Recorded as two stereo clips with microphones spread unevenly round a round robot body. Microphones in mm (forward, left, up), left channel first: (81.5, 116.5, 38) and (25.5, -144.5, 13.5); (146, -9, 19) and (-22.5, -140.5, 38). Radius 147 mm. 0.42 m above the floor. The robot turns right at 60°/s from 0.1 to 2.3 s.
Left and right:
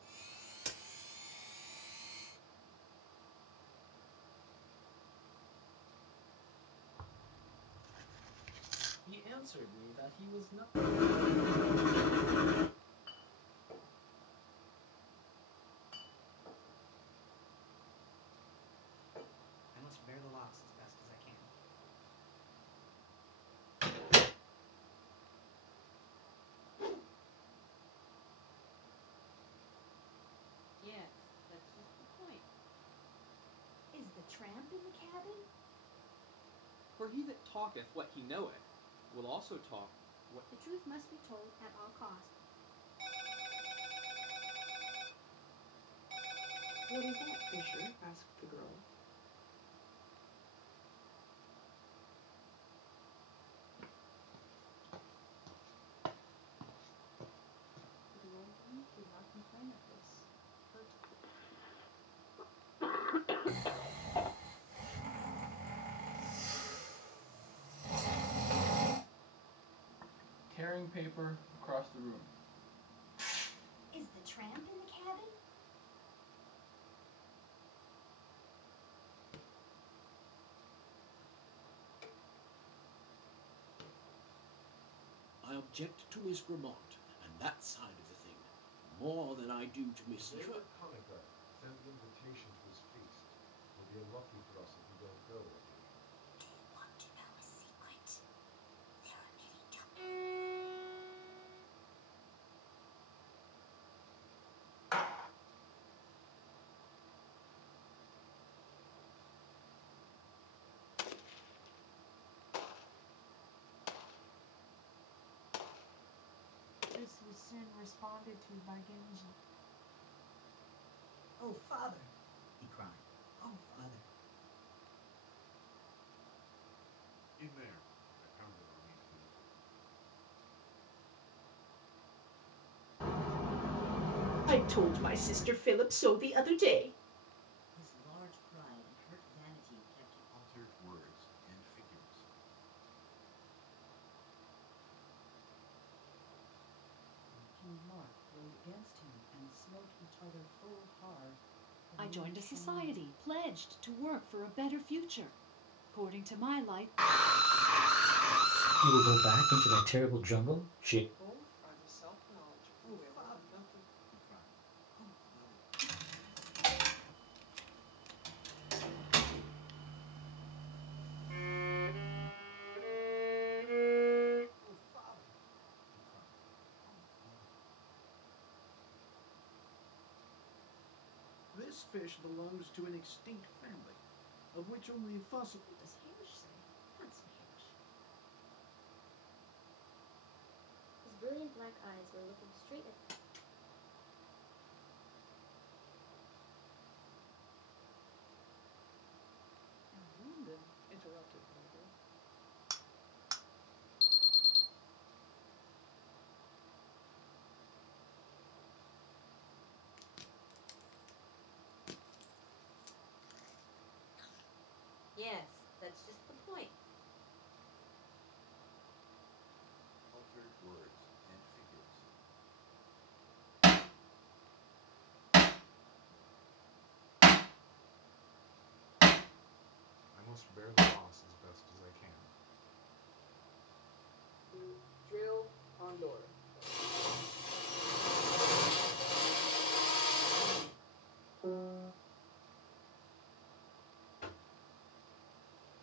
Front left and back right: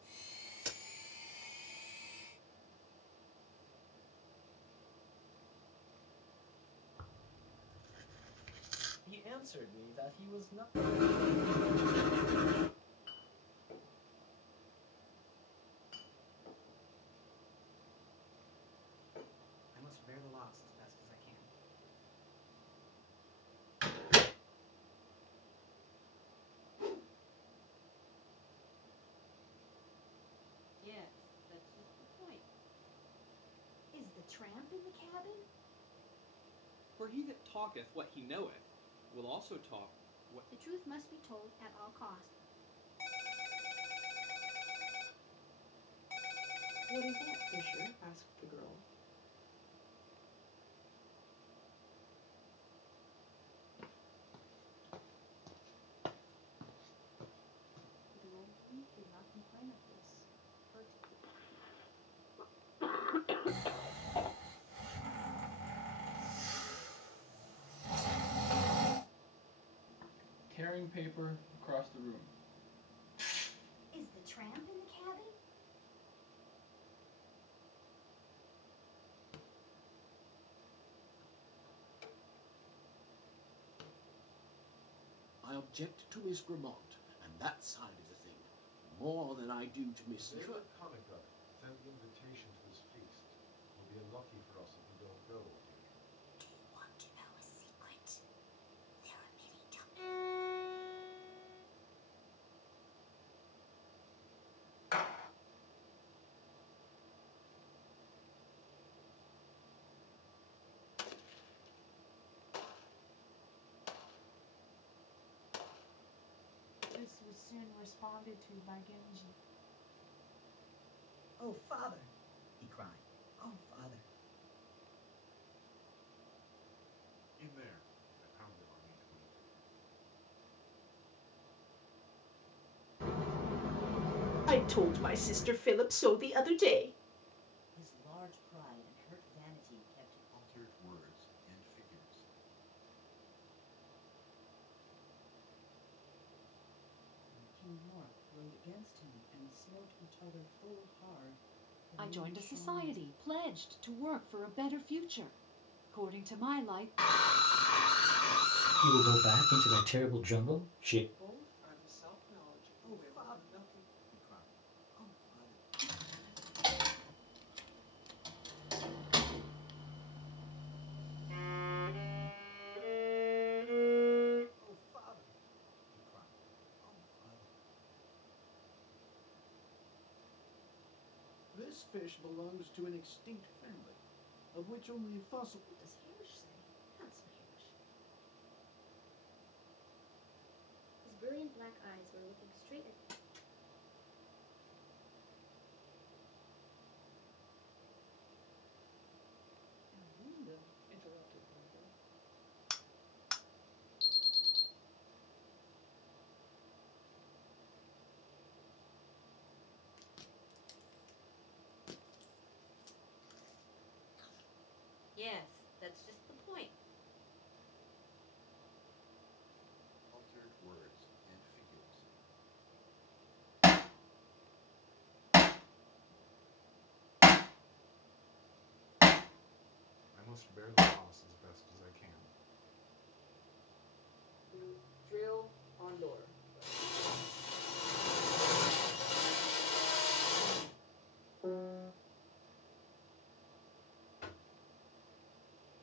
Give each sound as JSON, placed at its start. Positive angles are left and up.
{"t": 0.7, "sound": "a crack", "azimuth_deg": -140, "distance_m": 1.8}
{"t": 7.0, "sound": "tearing paper", "azimuth_deg": -115, "distance_m": 0.6}
{"t": 9.1, "sound": "a man speaking", "azimuth_deg": -65, "distance_m": 1.9}
{"t": 10.8, "sound": "writing", "azimuth_deg": 160, "distance_m": 0.8}
{"t": 12.8, "sound": "a clink", "azimuth_deg": -5, "distance_m": 1.7}
{"t": 19.7, "sound": "a man speaking", "azimuth_deg": 140, "distance_m": 1.0}
{"t": 23.8, "sound": "a door slam", "azimuth_deg": -160, "distance_m": 0.9}
{"t": 26.8, "sound": "a whoosh", "azimuth_deg": 155, "distance_m": 1.4}
{"t": 30.8, "sound": "a woman speaking", "azimuth_deg": 145, "distance_m": 0.8}
{"t": 33.9, "sound": "a woman speaking", "azimuth_deg": -25, "distance_m": 1.1}
{"t": 37.0, "sound": "a man speaking", "azimuth_deg": -135, "distance_m": 0.8}
{"t": 40.5, "sound": "a woman speaking", "azimuth_deg": -45, "distance_m": 1.2}
{"t": 43.0, "sound": "a ringtone", "azimuth_deg": -40, "distance_m": 2.0}
{"t": 46.9, "sound": "a woman speaking", "azimuth_deg": 35, "distance_m": 1.3}
{"t": 53.8, "sound": "footsteps", "azimuth_deg": -50, "distance_m": 1.8}
{"t": 58.1, "sound": "a woman speaking", "azimuth_deg": 140, "distance_m": 0.9}
{"t": 61.0, "sound": "a cough", "azimuth_deg": 5, "distance_m": 0.8}
{"t": 63.5, "sound": "snoring", "azimuth_deg": -155, "distance_m": 0.7}
{"t": 69.9, "sound": "tearing paper", "azimuth_deg": -15, "distance_m": 2.0}
{"t": 73.9, "sound": "a woman speaking", "azimuth_deg": 105, "distance_m": 2.0}
{"t": 79.3, "sound": "a rattle", "azimuth_deg": 25, "distance_m": 0.7}
{"t": 85.4, "sound": "a man speaking", "azimuth_deg": -80, "distance_m": 0.8}
{"t": 90.2, "sound": "a man speaking", "azimuth_deg": -60, "distance_m": 2.5}
{"t": 96.4, "sound": "whispering", "azimuth_deg": 15, "distance_m": 0.8}
{"t": 100.0, "sound": "a violin", "azimuth_deg": -35, "distance_m": 2.5}
{"t": 104.9, "sound": "a gunshot", "azimuth_deg": -10, "distance_m": 2.0}
{"t": 111.0, "sound": "an explosion", "azimuth_deg": 55, "distance_m": 0.5}
{"t": 117.0, "sound": "a woman speaking", "azimuth_deg": -25, "distance_m": 2.5}
{"t": 121.4, "sound": "a man speaking", "azimuth_deg": -55, "distance_m": 2.5}
{"t": 127.4, "sound": "a man speaking", "azimuth_deg": 130, "distance_m": 1.8}
{"t": 133.0, "sound": "a door slam", "azimuth_deg": 165, "distance_m": 1.4}
{"t": 134.5, "sound": "a woman speaking", "azimuth_deg": -50, "distance_m": 1.6}
{"t": 137.8, "sound": "a man speaking", "azimuth_deg": -70, "distance_m": 2.0}
{"t": 140.3, "sound": "a man speaking", "azimuth_deg": -10, "distance_m": 2.0}
{"t": 147.3, "sound": "a woman speaking", "azimuth_deg": -10, "distance_m": 1.8}
{"t": 152.0, "sound": "a woman speaking", "azimuth_deg": -90, "distance_m": 0.8}
{"t": 157.0, "sound": "a scream", "azimuth_deg": -20, "distance_m": 1.9}
{"t": 158.8, "sound": "a man speaking", "azimuth_deg": -150, "distance_m": 1.4}
{"t": 161.1, "sound": "a woman speaking", "azimuth_deg": 150, "distance_m": 1.8}
{"t": 162.8, "sound": "a man speaking", "azimuth_deg": 55, "distance_m": 1.2}
{"t": 165.7, "sound": "a dropped coin", "azimuth_deg": -70, "distance_m": 0.6}
{"t": 171.3, "sound": "a violin", "azimuth_deg": -100, "distance_m": 1.1}
{"t": 174.6, "sound": "a man speaking", "azimuth_deg": -50, "distance_m": 2.5}
{"t": 181.5, "sound": "a man speaking", "azimuth_deg": 80, "distance_m": 0.9}
{"t": 185.7, "sound": "a woman speaking", "azimuth_deg": 120, "distance_m": 1.9}
{"t": 191.1, "sound": "a woman speaking", "azimuth_deg": -150, "distance_m": 0.9}
{"t": 193.1, "sound": "crumpling", "azimuth_deg": 145, "distance_m": 1.1}
{"t": 199.9, "sound": "a woman speaking", "azimuth_deg": 180, "distance_m": 0.9}
{"t": 202.7, "sound": "cutlery clinking", "azimuth_deg": -40, "distance_m": 0.5}
{"t": 204.0, "sound": "an alarm", "azimuth_deg": 80, "distance_m": 1.2}
{"t": 210.0, "sound": "chewing", "azimuth_deg": 80, "distance_m": 0.6}
{"t": 215.2, "sound": "a woman speaking", "azimuth_deg": 0, "distance_m": 1.5}
{"t": 220.1, "sound": "a man speaking", "azimuth_deg": -25, "distance_m": 2.0}
{"t": 223.6, "sound": "hammering", "azimuth_deg": -65, "distance_m": 0.9}
{"t": 230.1, "sound": "a man speaking", "azimuth_deg": -85, "distance_m": 1.3}
{"t": 234.5, "sound": "a drill", "azimuth_deg": 15, "distance_m": 1.6}
{"t": 241.4, "sound": "a piano", "azimuth_deg": -45, "distance_m": 1.2}
{"t": 244.2, "sound": "knocking", "azimuth_deg": 25, "distance_m": 1.2}